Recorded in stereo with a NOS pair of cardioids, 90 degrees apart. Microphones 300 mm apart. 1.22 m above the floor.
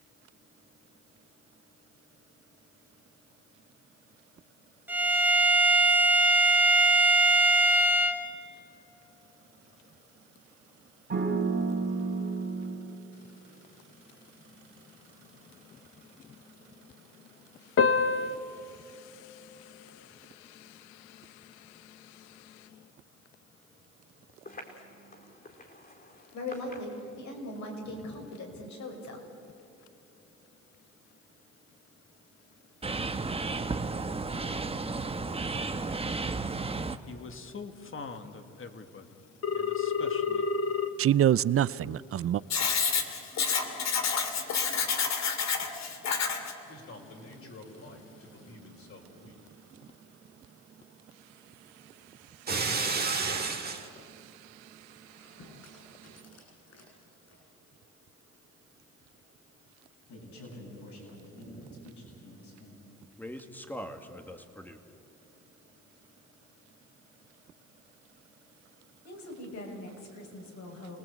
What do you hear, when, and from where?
4.9 s a violin: 5° right, 3 m
11.1 s a piano: 35° right, 4 m
17.8 s a piano: 45° left, 1.3 m
24.4 s footsteps: 30° left, 4.5 m
26.3 s a woman speaking: 70° left, 6.5 m
32.8 s a bird: 20° right, 1.2 m
37.1 s a man speaking: 45° left, 2 m
39.4 s a ringtone: 50° left, 1.4 m
41.0 s a man speaking: 50° right, 0.5 m
42.5 s writing: 60° left, 2.5 m
46.6 s a man speaking: 45° left, 5.5 m
52.5 s breaking glass: 30° right, 2.5 m
55.0 s a squeak: 60° left, 10 m
60.1 s a man speaking: 70° left, 9.5 m
63.2 s a man speaking: 5° left, 2.5 m
69.0 s a woman speaking: 60° left, 6 m